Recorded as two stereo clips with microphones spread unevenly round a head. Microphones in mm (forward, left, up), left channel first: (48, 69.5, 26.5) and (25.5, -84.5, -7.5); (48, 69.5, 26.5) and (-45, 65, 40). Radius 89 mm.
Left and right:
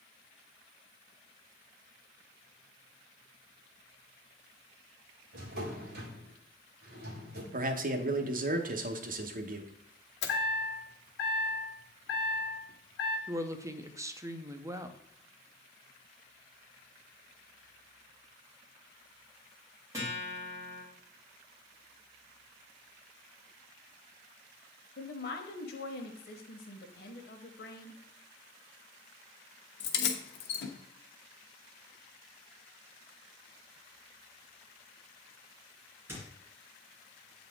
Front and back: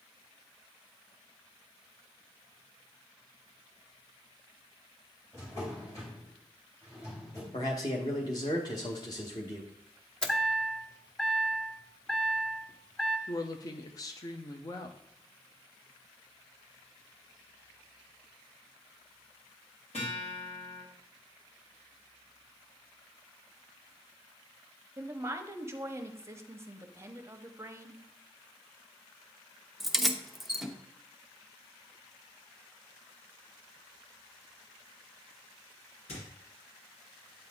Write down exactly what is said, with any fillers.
Perhaps he had really deserved his hostess's rebuke. You are looking extremely well. Can the mind enjoy an existence independent of the brain?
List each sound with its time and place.
5.3 s a drawer: 75° right, 2 m
7.5 s a man speaking: 65° right, 0.9 m
10.2 s a chime: 80° left, 1.2 m
13.3 s a woman speaking: 40° right, 0.7 m
19.9 s a guitar: 25° right, 3 m
25.0 s a woman speaking: 120° left, 1.0 m
29.8 s keys jangling: 95° left, 0.8 m
36.1 s a squeak: 20° right, 2.5 m